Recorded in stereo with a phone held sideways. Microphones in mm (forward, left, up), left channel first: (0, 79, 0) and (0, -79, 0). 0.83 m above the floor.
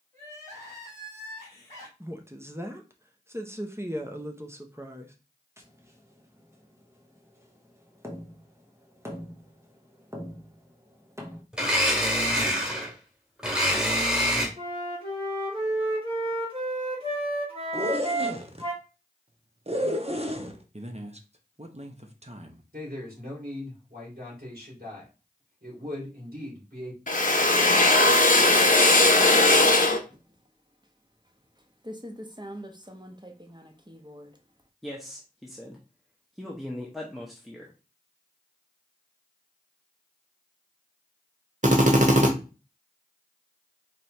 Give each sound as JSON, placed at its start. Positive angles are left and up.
{"t": 0.1, "sound": "crying", "side_deg": -60, "distance_m": 3.0}
{"t": 2.0, "sound": "a woman speaking", "side_deg": -15, "distance_m": 0.6}
{"t": 5.6, "sound": "tapping", "side_deg": -15, "distance_m": 0.9}
{"t": 11.5, "sound": "a blender", "side_deg": -5, "distance_m": 1.3}
{"t": 14.6, "sound": "a flute", "side_deg": -35, "distance_m": 1.4}
{"t": 17.7, "sound": "a zipper", "side_deg": -40, "distance_m": 0.5}
{"t": 20.7, "sound": "a man speaking", "side_deg": -45, "distance_m": 0.7}
{"t": 22.7, "sound": "a man speaking", "side_deg": -70, "distance_m": 2.5}
{"t": 27.1, "sound": "a drill", "side_deg": 55, "distance_m": 0.6}
{"t": 30.1, "sound": "typing on a keyboard", "side_deg": -30, "distance_m": 0.6}
{"t": 34.8, "sound": "a man speaking", "side_deg": 0, "distance_m": 0.7}
{"t": 41.6, "sound": "a drill", "side_deg": -50, "distance_m": 0.9}